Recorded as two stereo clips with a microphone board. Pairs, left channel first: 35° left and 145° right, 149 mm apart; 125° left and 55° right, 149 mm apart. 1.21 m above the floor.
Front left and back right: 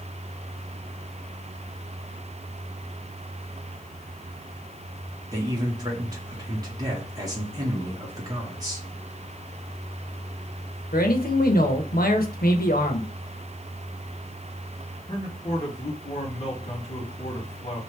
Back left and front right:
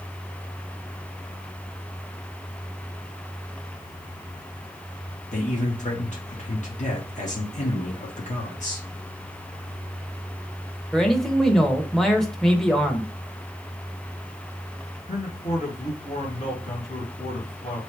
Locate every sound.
5.3 s a man speaking: 155° left, 1.2 m
10.9 s a man speaking: 35° left, 1.0 m
15.1 s a man speaking: 85° left, 2.0 m